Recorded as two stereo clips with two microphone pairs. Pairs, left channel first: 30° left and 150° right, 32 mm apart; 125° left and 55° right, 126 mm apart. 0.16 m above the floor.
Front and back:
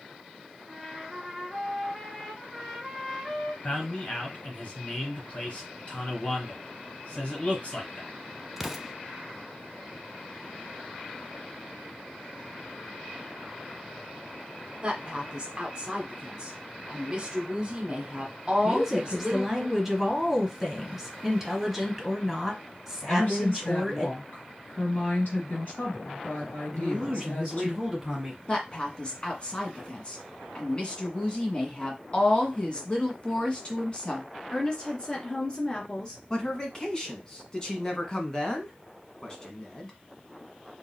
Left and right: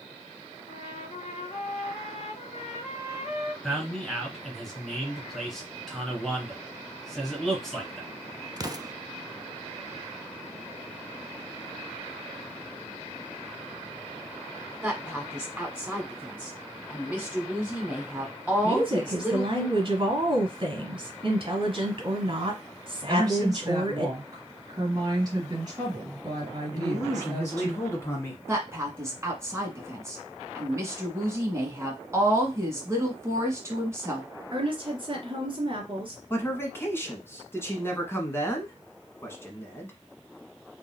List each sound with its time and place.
0.7 s a trumpet: 110° left, 0.9 m
3.6 s a man speaking: 35° left, 2 m
8.6 s an explosion: 65° right, 0.6 m
14.8 s a woman speaking: 120° right, 1.1 m
18.6 s a woman speaking: 65° right, 1.8 m
23.1 s a woman speaking: straight ahead, 3 m
26.7 s a man speaking: 130° left, 1.2 m
28.5 s a woman speaking: 5° right, 1.6 m
34.5 s a woman speaking: 25° right, 1.8 m
36.3 s a man speaking: 70° left, 1.3 m